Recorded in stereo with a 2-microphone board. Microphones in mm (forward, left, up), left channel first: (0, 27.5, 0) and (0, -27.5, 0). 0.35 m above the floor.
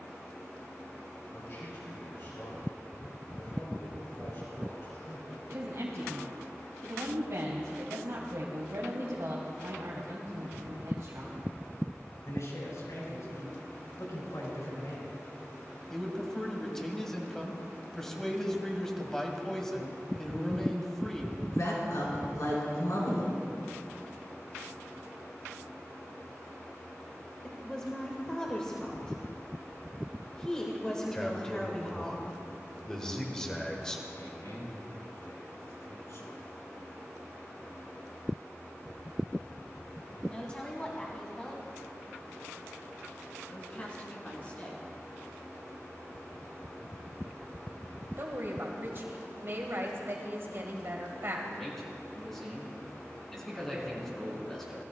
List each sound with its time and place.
1.3 s a man speaking: 55° left (ahead or behind), 4 m
5.5 s a woman speaking: 55° right (ahead or behind), 1.6 m
12.2 s a man speaking: 70° left (ahead or behind), 5 m
15.9 s a man speaking: 10° left (ahead or behind), 1.8 m
21.5 s a woman speaking: 75° left (ahead or behind), 4 m
27.4 s a woman speaking: 15° left (ahead or behind), 1.2 m
31.1 s a man speaking: 10° left (ahead or behind), 1.4 m
34.1 s a man speaking: 70° left (ahead or behind), 3.5 m
40.3 s a woman speaking: 20° left (ahead or behind), 2.5 m
43.5 s a woman speaking: 30° left (ahead or behind), 3 m
48.2 s a woman speaking: 50° right (ahead or behind), 2 m
51.5 s a man speaking: 5° left (ahead or behind), 4 m